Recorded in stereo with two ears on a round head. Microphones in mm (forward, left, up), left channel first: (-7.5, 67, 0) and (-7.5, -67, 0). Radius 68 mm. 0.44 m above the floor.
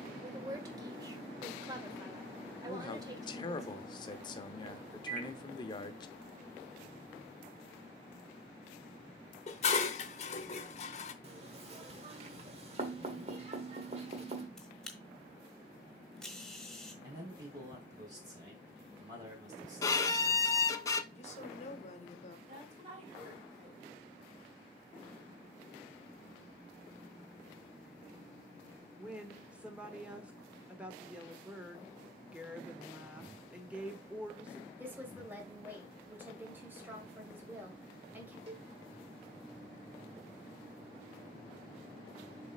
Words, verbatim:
With a word to each. You're clever, Philo. I will oh, undertake to... How terrible, said Sonia, returning from the yard. And then people left Ghost's night. The mother must have said, you saw nobody about. That's what I heard. When somebody asked about the yellow bird, Garabin laughed and gave orders. This was the leaden weight, which had been too strong for his will, and kept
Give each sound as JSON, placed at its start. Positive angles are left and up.
{"t": 0.2, "sound": "a woman speaking", "side_deg": -25, "distance_m": 1.5}
{"t": 2.7, "sound": "a man speaking", "side_deg": 30, "distance_m": 0.8}
{"t": 5.1, "sound": "a microwave", "side_deg": -50, "distance_m": 1.7}
{"t": 9.5, "sound": "dishes clattering", "side_deg": 45, "distance_m": 0.9}
{"t": 11.2, "sound": "knocking", "side_deg": -45, "distance_m": 1.5}
{"t": 14.6, "sound": "a camera shutter", "side_deg": 5, "distance_m": 1.3}
{"t": 17.0, "sound": "a man speaking", "side_deg": -25, "distance_m": 3.5}
{"t": 19.8, "sound": "a violin", "side_deg": 25, "distance_m": 0.6}
{"t": 21.1, "sound": "a woman speaking", "side_deg": 45, "distance_m": 1.1}
{"t": 22.5, "sound": "a woman speaking", "side_deg": -40, "distance_m": 4.0}
{"t": 29.0, "sound": "a woman speaking", "side_deg": -10, "distance_m": 1.4}
{"t": 34.8, "sound": "a woman speaking", "side_deg": -15, "distance_m": 2.5}
{"t": 38.5, "sound": "a cowbell", "side_deg": -40, "distance_m": 1.8}